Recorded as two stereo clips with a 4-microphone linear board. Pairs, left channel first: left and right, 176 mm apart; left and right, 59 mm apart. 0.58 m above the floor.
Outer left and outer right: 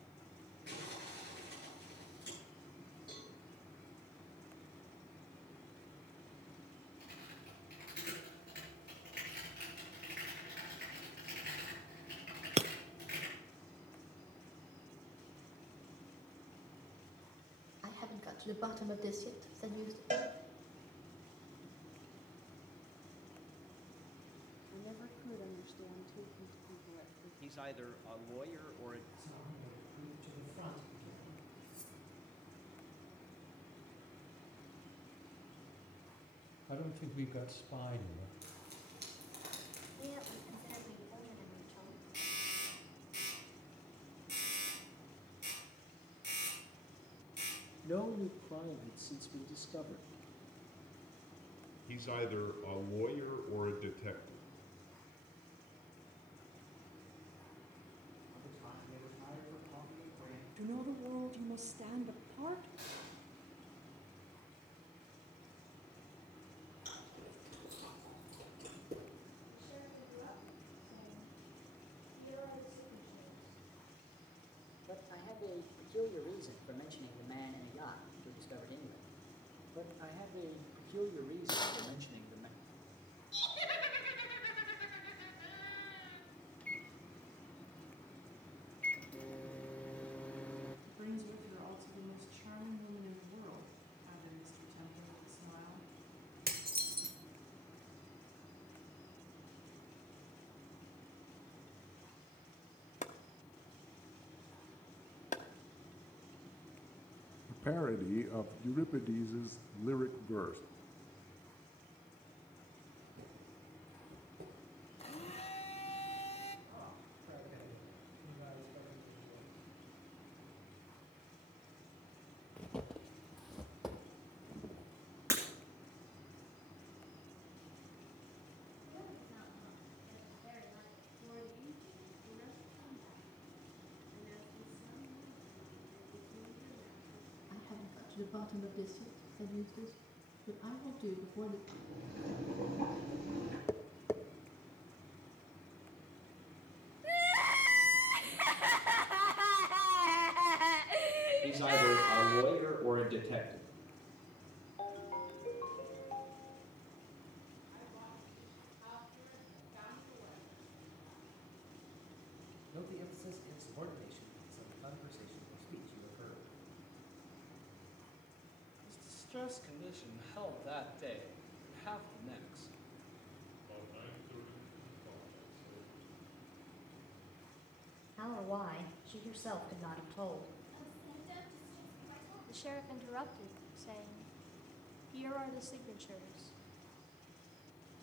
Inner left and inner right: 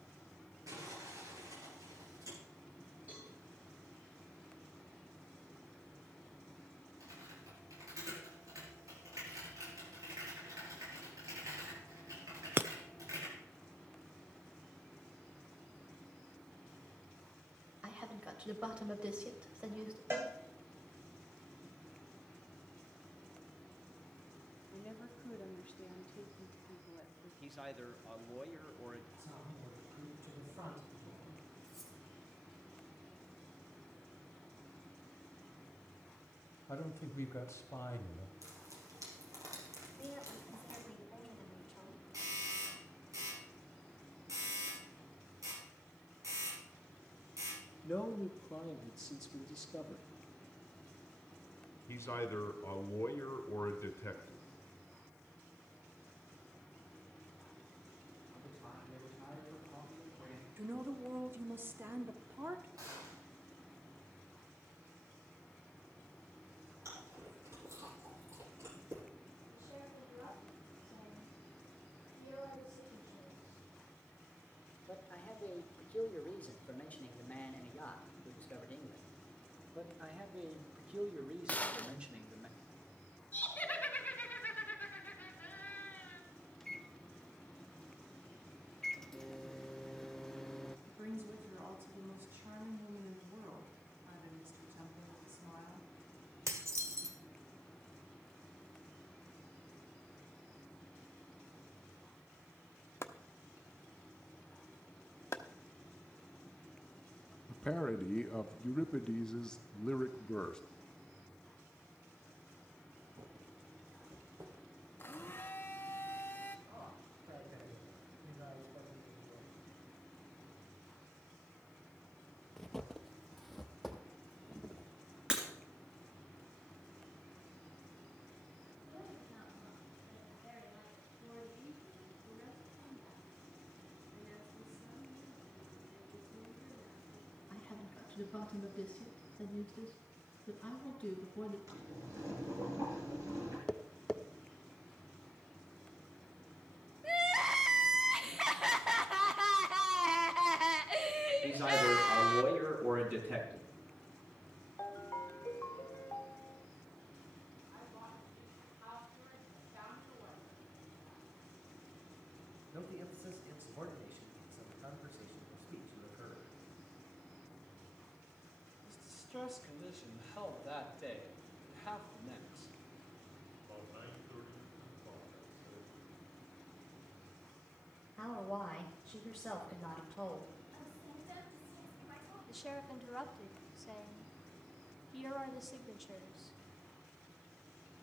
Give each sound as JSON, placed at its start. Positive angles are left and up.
{"t": 0.7, "sound": "crumpling", "side_deg": -80, "distance_m": 9.5}
{"t": 3.1, "sound": "a cowbell", "side_deg": -25, "distance_m": 5.5}
{"t": 7.0, "sound": "typing on a keyboard", "side_deg": -75, "distance_m": 9.0}
{"t": 12.6, "sound": "breaking glass", "side_deg": -40, "distance_m": 0.5}
{"t": 17.8, "sound": "a woman speaking", "side_deg": -20, "distance_m": 2.0}
{"t": 20.1, "sound": "a cowbell", "side_deg": -40, "distance_m": 2.5}
{"t": 24.7, "sound": "a woman speaking", "side_deg": 20, "distance_m": 1.1}
{"t": 27.4, "sound": "a man speaking", "side_deg": 0, "distance_m": 0.8}
{"t": 29.2, "sound": "a man speaking", "side_deg": -55, "distance_m": 9.5}
{"t": 31.6, "sound": "cutlery clinking", "side_deg": 5, "distance_m": 3.0}
{"t": 36.7, "sound": "a man speaking", "side_deg": 40, "distance_m": 1.3}
{"t": 38.4, "sound": "frying", "side_deg": -70, "distance_m": 4.0}
{"t": 39.9, "sound": "a woman speaking", "side_deg": 5, "distance_m": 4.5}
{"t": 42.1, "sound": "a doorbell", "side_deg": -80, "distance_m": 7.5}
{"t": 47.8, "sound": "a man speaking", "side_deg": 10, "distance_m": 1.2}
{"t": 51.9, "sound": "a man speaking", "side_deg": 50, "distance_m": 1.6}
{"t": 58.3, "sound": "a man speaking", "side_deg": -25, "distance_m": 4.0}
{"t": 60.6, "sound": "a woman speaking", "side_deg": -40, "distance_m": 1.2}
{"t": 62.8, "sound": "a gunshot", "side_deg": -90, "distance_m": 7.5}
{"t": 66.8, "sound": "chewing", "side_deg": -55, "distance_m": 9.0}
{"t": 69.5, "sound": "a woman speaking", "side_deg": -50, "distance_m": 6.5}
{"t": 74.9, "sound": "a man speaking", "side_deg": 25, "distance_m": 1.4}
{"t": 79.8, "sound": "a man speaking", "side_deg": -20, "distance_m": 1.8}
{"t": 81.5, "sound": "a gunshot", "side_deg": 25, "distance_m": 0.5}
{"t": 83.3, "sound": "laughter", "side_deg": 25, "distance_m": 3.0}
{"t": 86.6, "sound": "a microwave", "side_deg": 5, "distance_m": 0.6}
{"t": 90.9, "sound": "a woman speaking", "side_deg": -40, "distance_m": 4.5}
{"t": 96.5, "sound": "dishes clattering", "side_deg": -60, "distance_m": 1.3}
{"t": 103.0, "sound": "chopping", "side_deg": 45, "distance_m": 0.8}
{"t": 107.5, "sound": "a man speaking", "side_deg": 10, "distance_m": 0.7}
{"t": 113.0, "sound": "footsteps", "side_deg": -70, "distance_m": 2.0}
{"t": 115.0, "sound": "a blender", "side_deg": 35, "distance_m": 0.8}
{"t": 116.7, "sound": "a man speaking", "side_deg": -50, "distance_m": 9.0}
{"t": 122.6, "sound": "footsteps", "side_deg": 5, "distance_m": 0.8}
{"t": 125.3, "sound": "breaking glass", "side_deg": -15, "distance_m": 2.0}
{"t": 128.9, "sound": "a woman speaking", "side_deg": -10, "distance_m": 5.5}
{"t": 131.2, "sound": "a woman speaking", "side_deg": -10, "distance_m": 8.0}
{"t": 137.5, "sound": "a woman speaking", "side_deg": 20, "distance_m": 4.0}
{"t": 141.7, "sound": "boiling", "side_deg": -70, "distance_m": 7.5}
{"t": 143.7, "sound": "tapping", "side_deg": 15, "distance_m": 0.5}
{"t": 147.0, "sound": "crying", "side_deg": -10, "distance_m": 0.8}
{"t": 151.4, "sound": "a man speaking", "side_deg": -30, "distance_m": 5.0}
{"t": 154.8, "sound": "a ringtone", "side_deg": 40, "distance_m": 0.6}
{"t": 157.7, "sound": "a woman speaking", "side_deg": -40, "distance_m": 6.5}
{"t": 162.7, "sound": "a man speaking", "side_deg": -35, "distance_m": 3.5}
{"t": 168.8, "sound": "a man speaking", "side_deg": 0, "distance_m": 2.5}
{"t": 173.6, "sound": "a man speaking", "side_deg": -40, "distance_m": 7.0}
{"t": 178.2, "sound": "a woman speaking", "side_deg": 5, "distance_m": 2.0}
{"t": 180.7, "sound": "a woman speaking", "side_deg": -40, "distance_m": 10.0}
{"t": 182.5, "sound": "a woman speaking", "side_deg": 0, "distance_m": 1.4}